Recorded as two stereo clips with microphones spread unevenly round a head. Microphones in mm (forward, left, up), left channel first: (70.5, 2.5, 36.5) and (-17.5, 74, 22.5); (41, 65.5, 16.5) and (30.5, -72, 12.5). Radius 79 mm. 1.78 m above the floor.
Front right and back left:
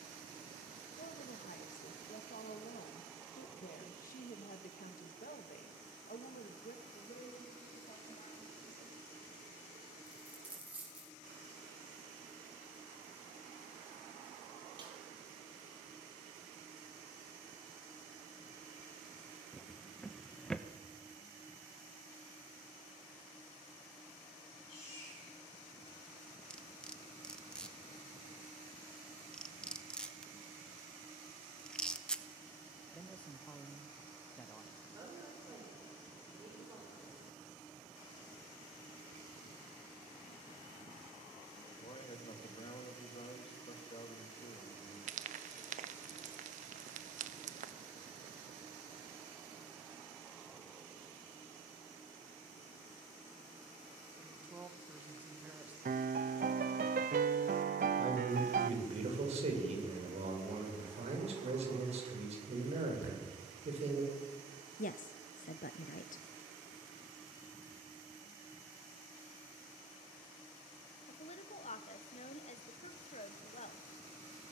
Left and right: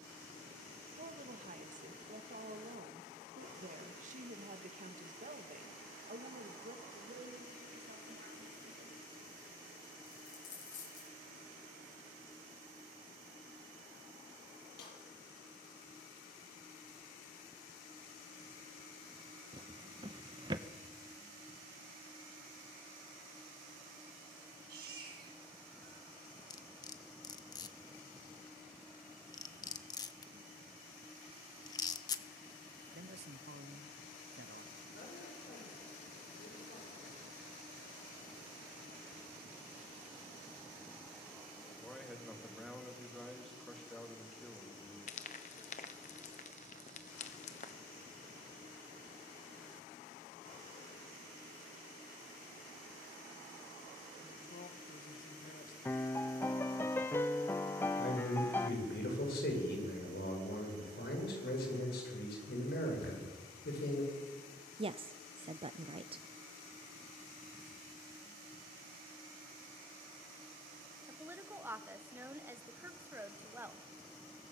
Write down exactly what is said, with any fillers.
Well, Your Highness, that's all wrong. Then she would have the country's velvet. A woman of great rage. Some home settle. Why had not the brown of his eyes crushed out of the children? I live in a beautiful city along one of the finest resident streets in America. Within... Yes, said Button-Bright. A political office known as the Kirk's Road to Wealth.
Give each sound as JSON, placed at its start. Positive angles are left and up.
{"t": 0.9, "sound": "a woman speaking", "azimuth_deg": -65, "distance_m": 2.0}
{"t": 6.8, "sound": "a woman speaking", "azimuth_deg": -90, "distance_m": 4.5}
{"t": 10.1, "sound": "a dropped coin", "azimuth_deg": 60, "distance_m": 10.0}
{"t": 14.8, "sound": "a snare drum", "azimuth_deg": 90, "distance_m": 8.5}
{"t": 19.5, "sound": "a drawer", "azimuth_deg": -110, "distance_m": 0.9}
{"t": 24.7, "sound": "a baby crying", "azimuth_deg": -95, "distance_m": 8.0}
{"t": 26.5, "sound": "cutlery clinking", "azimuth_deg": 35, "distance_m": 1.3}
{"t": 32.9, "sound": "a man speaking", "azimuth_deg": -120, "distance_m": 1.0}
{"t": 34.9, "sound": "a woman speaking", "azimuth_deg": 80, "distance_m": 7.5}
{"t": 41.8, "sound": "a man speaking", "azimuth_deg": 0, "distance_m": 4.0}
{"t": 45.1, "sound": "frying", "azimuth_deg": 135, "distance_m": 1.2}
{"t": 54.2, "sound": "a woman speaking", "azimuth_deg": 65, "distance_m": 2.5}
{"t": 55.9, "sound": "a piano", "azimuth_deg": 165, "distance_m": 0.8}
{"t": 58.0, "sound": "a man speaking", "azimuth_deg": 115, "distance_m": 8.0}
{"t": 63.0, "sound": "a thud", "azimuth_deg": 145, "distance_m": 6.5}
{"t": 64.8, "sound": "a woman speaking", "azimuth_deg": -45, "distance_m": 0.7}
{"t": 71.1, "sound": "a woman speaking", "azimuth_deg": -20, "distance_m": 1.3}